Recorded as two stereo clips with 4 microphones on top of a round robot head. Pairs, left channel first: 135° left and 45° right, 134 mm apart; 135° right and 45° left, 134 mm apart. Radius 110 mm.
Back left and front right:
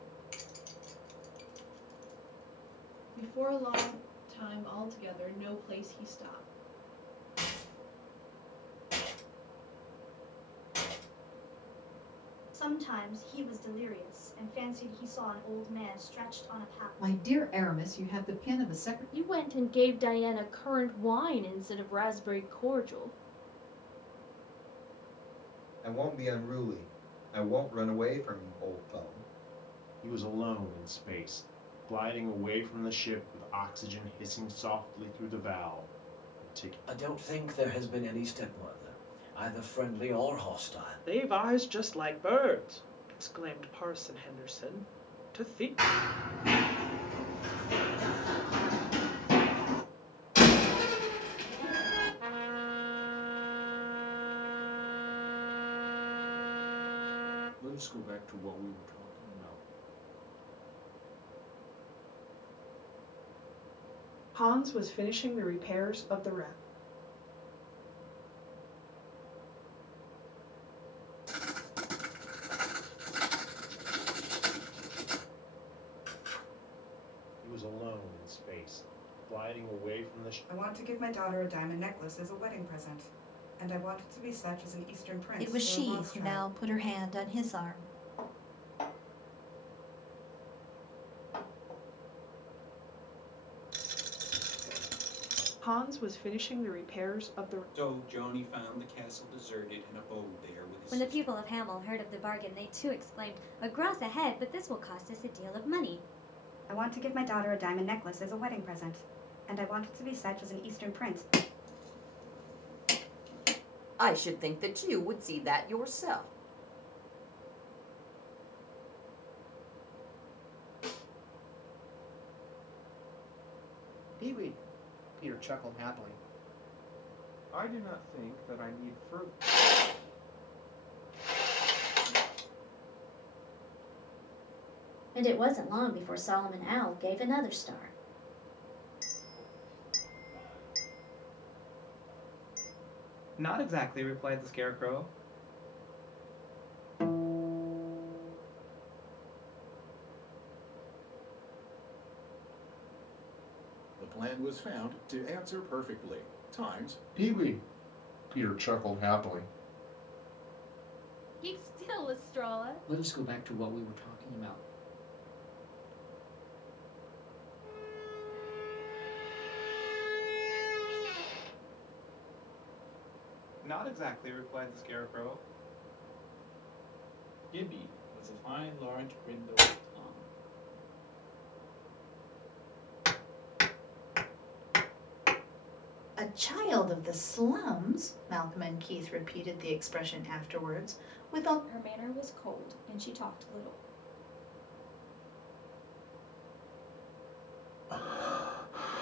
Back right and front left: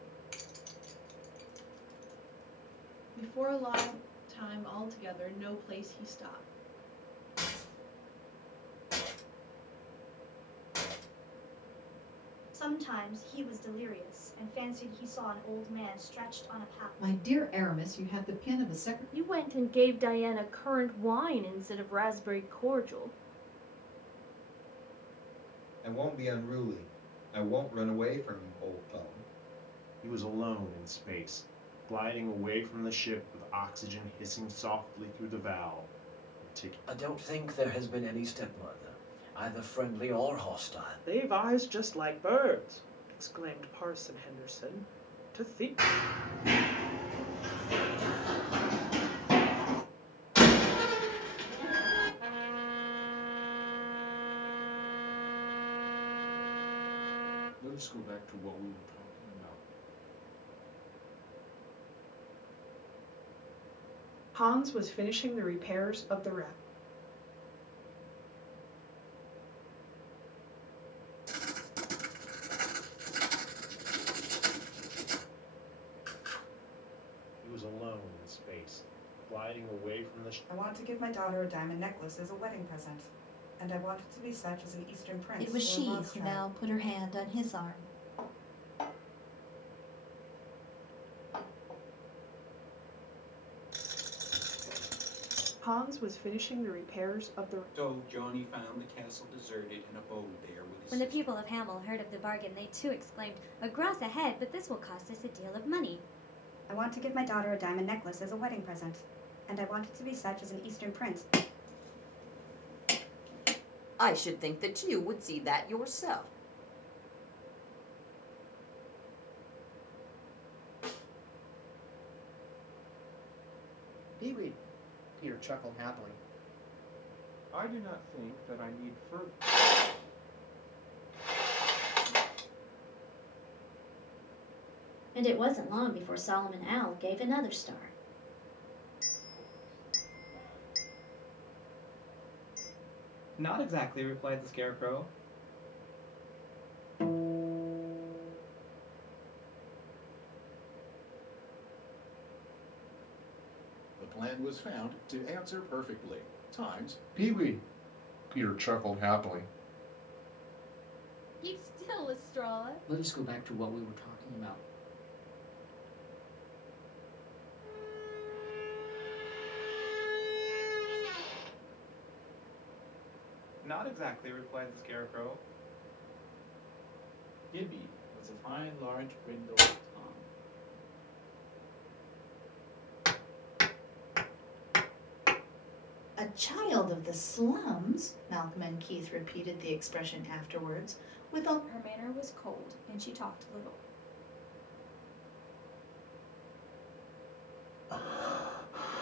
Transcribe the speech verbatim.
Before a long time altogether, no place he stopped. Sometimes he was delirious and fancied he saw an old man stretched on a pallet. My dear Aramis, you have the pin of the secretary. You went and gave Diana currant wine instead of raspberry cordial. I won't be unruly. I won't run away from you, old fellow. He was alone in space, gliding away from the ship with oxygen hissing softly through the valve. I don't think there has been any stepmother, either friendly or hostile. They've eyes just like birds, exclaimed Parson Henderson. To think... Let's go back to what we were talking about. Hans was finishing the repairs of the raft. He was alone in space, gliding away from the... Sh I want to give my daughter a diamond necklace as a wedding present. And I want it to be such as an Eastern prince. It was she who now put her hand on his arm. Hans was finishing the repairs of the... So Johnny found the castle deserted and abode there with his When sister. The people of Hamel heard of the bargain, they too exclaimed, "A gross ahead, but this will cost us a deal of money." I want to give my daughter a diamond necklace as a wedding present. And I want it to be such as an Eastern prince. I should think that you would see that yourself. Pee-wee, Peter chuckled happily. I do not think that I need further... And it wasn't long before Solomon Owl gave another star. Not exactly, replied the Scarecrow. The plan was found to answer perfectly. Times. Pee-wee, Peter chuckled happily. Keep still, Lestrade. Let us go back to what we were talking about. Not exactly, replied the Scarecrow. Gibby was a fine, large, brindled Tom. A child of the slums, Malcolm and Keith repeated the expression afterwards, with a... Her manner was cold, and she talked little.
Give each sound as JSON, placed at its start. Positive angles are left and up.
{"t": 0.3, "sound": "keys jangling", "azimuth_deg": 135, "distance_m": 1.2}
{"t": 3.2, "sound": "a woman speaking", "azimuth_deg": 130, "distance_m": 2.0}
{"t": 7.4, "sound": "a rattle", "azimuth_deg": 160, "distance_m": 2.0}
{"t": 12.5, "sound": "a woman speaking", "azimuth_deg": 170, "distance_m": 2.5}
{"t": 17.0, "sound": "a woman speaking", "azimuth_deg": -165, "distance_m": 1.8}
{"t": 19.1, "sound": "a woman speaking", "azimuth_deg": 110, "distance_m": 0.7}
{"t": 25.8, "sound": "a man speaking", "azimuth_deg": -160, "distance_m": 1.6}
{"t": 30.0, "sound": "a man speaking", "azimuth_deg": 105, "distance_m": 1.1}
{"t": 36.9, "sound": "a man speaking", "azimuth_deg": 165, "distance_m": 2.5}
{"t": 41.1, "sound": "a woman speaking", "azimuth_deg": 30, "distance_m": 0.7}
{"t": 45.8, "sound": "running footsteps", "azimuth_deg": -20, "distance_m": 0.6}
{"t": 50.4, "sound": "a door slam", "azimuth_deg": 145, "distance_m": 1.9}
{"t": 52.2, "sound": "a trumpet", "azimuth_deg": 0, "distance_m": 0.7}
{"t": 57.6, "sound": "a man speaking", "azimuth_deg": -95, "distance_m": 1.3}
{"t": 64.3, "sound": "a woman speaking", "azimuth_deg": 130, "distance_m": 1.1}
{"t": 71.3, "sound": "writing", "azimuth_deg": 35, "distance_m": 0.6}
{"t": 76.1, "sound": "scissors", "azimuth_deg": 135, "distance_m": 2.5}
{"t": 77.4, "sound": "a man speaking", "azimuth_deg": 180, "distance_m": 1.5}
{"t": 80.5, "sound": "a woman speaking", "azimuth_deg": 180, "distance_m": 2.5}
{"t": 85.4, "sound": "a woman speaking", "azimuth_deg": -140, "distance_m": 0.9}
{"t": 88.2, "sound": "dishes clattering", "azimuth_deg": 170, "distance_m": 2.5}
{"t": 93.7, "sound": "a dropped coin", "azimuth_deg": -30, "distance_m": 0.5}
{"t": 95.6, "sound": "a woman speaking", "azimuth_deg": 60, "distance_m": 0.6}
{"t": 97.8, "sound": "a man speaking", "azimuth_deg": 150, "distance_m": 1.4}
{"t": 100.9, "sound": "a woman speaking", "azimuth_deg": 180, "distance_m": 0.7}
{"t": 106.7, "sound": "a woman speaking", "azimuth_deg": -160, "distance_m": 1.2}
{"t": 111.3, "sound": "chopping", "azimuth_deg": 145, "distance_m": 0.7}
{"t": 114.0, "sound": "a woman speaking", "azimuth_deg": -95, "distance_m": 0.7}
{"t": 120.8, "sound": "a snare drum", "azimuth_deg": 150, "distance_m": 0.8}
{"t": 124.2, "sound": "a man speaking", "azimuth_deg": 5, "distance_m": 0.7}
{"t": 127.5, "sound": "a man speaking", "azimuth_deg": 85, "distance_m": 0.8}
{"t": 129.4, "sound": "a rattle", "azimuth_deg": 145, "distance_m": 0.8}
{"t": 135.2, "sound": "a woman speaking", "azimuth_deg": -160, "distance_m": 1.7}
{"t": 139.0, "sound": "a clink", "azimuth_deg": -145, "distance_m": 1.4}
{"t": 143.4, "sound": "a man speaking", "azimuth_deg": -145, "distance_m": 0.8}
{"t": 147.0, "sound": "a guitar", "azimuth_deg": -135, "distance_m": 1.0}
{"t": 154.0, "sound": "a man speaking", "azimuth_deg": -100, "distance_m": 1.2}
{"t": 157.2, "sound": "a man speaking", "azimuth_deg": 125, "distance_m": 1.1}
{"t": 161.4, "sound": "a woman speaking", "azimuth_deg": -150, "distance_m": 0.7}
{"t": 162.9, "sound": "a man speaking", "azimuth_deg": 175, "distance_m": 1.3}
{"t": 167.6, "sound": "a squeak", "azimuth_deg": 140, "distance_m": 2.0}
{"t": 173.6, "sound": "a man speaking", "azimuth_deg": 150, "distance_m": 1.4}
{"t": 177.5, "sound": "a man speaking", "azimuth_deg": 155, "distance_m": 1.8}
{"t": 179.6, "sound": "tearing paper", "azimuth_deg": -145, "distance_m": 1.2}
{"t": 183.1, "sound": "hammering", "azimuth_deg": 165, "distance_m": 1.7}
{"t": 186.2, "sound": "a woman speaking", "azimuth_deg": -130, "distance_m": 1.4}
{"t": 191.7, "sound": "a woman speaking", "azimuth_deg": 165, "distance_m": 0.9}
{"t": 197.9, "sound": "breathing", "azimuth_deg": -175, "distance_m": 1.1}